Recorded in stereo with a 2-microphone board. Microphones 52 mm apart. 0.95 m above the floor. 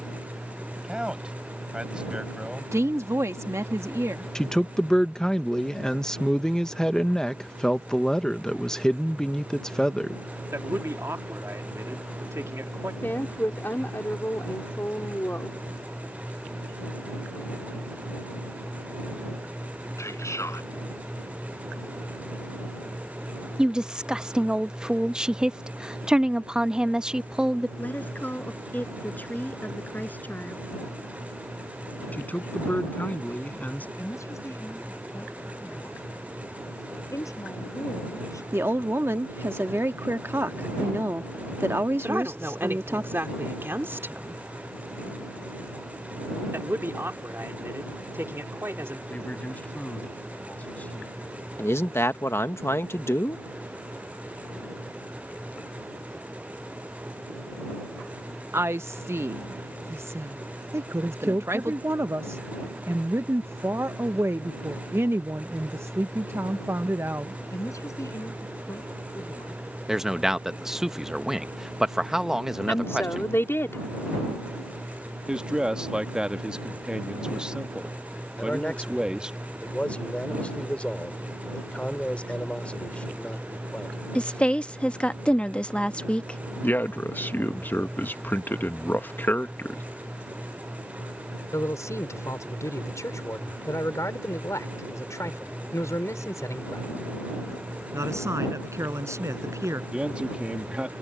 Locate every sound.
0.8 s a man speaking: 20° right (ahead or behind)
2.7 s a woman speaking: 65° right (ahead or behind)
4.3 s a man speaking: 10° left (ahead or behind)
10.5 s a man speaking: 60° right (ahead or behind)
13.0 s a woman speaking: 45° left (ahead or behind)
20.0 s a man speaking: 70° left (ahead or behind)
23.6 s a woman speaking: 15° right (ahead or behind)
27.8 s a woman speaking: 30° left (ahead or behind)
32.1 s a man speaking: 30° left (ahead or behind)
34.0 s a woman speaking: 70° left (ahead or behind)
37.1 s a woman speaking: 80° left
38.5 s a woman speaking: 50° right (ahead or behind)
42.0 s a woman speaking: 45° right (ahead or behind)
46.5 s a man speaking: 50° right (ahead or behind)
49.1 s a man speaking: 25° left (ahead or behind)
51.6 s a man speaking: 55° left (ahead or behind)
58.5 s a woman speaking: 55° right (ahead or behind)
60.7 s a woman speaking: 50° right (ahead or behind)
67.5 s a woman speaking: 80° left
69.9 s a man speaking: 10° right (ahead or behind)
72.7 s a woman speaking: 55° left (ahead or behind)
75.3 s a man speaking: 15° right (ahead or behind)
78.4 s a man speaking: 25° left (ahead or behind)
84.2 s a woman speaking: 20° left (ahead or behind)
86.6 s a man speaking: 40° left (ahead or behind)
91.5 s a man speaking: 75° left (ahead or behind)
97.9 s a man speaking: 65° right (ahead or behind)
99.9 s a man speaking: 20° right (ahead or behind)